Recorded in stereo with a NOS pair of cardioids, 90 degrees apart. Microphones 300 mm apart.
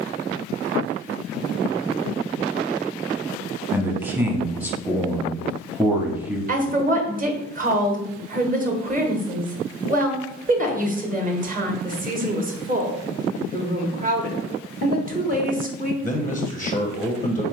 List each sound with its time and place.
3.7 s a man speaking: 5° right, 1.0 m
6.5 s a woman speaking: 25° right, 1.1 m
11.8 s a woman speaking: 30° right, 1.0 m
16.0 s a man speaking: 10° left, 0.7 m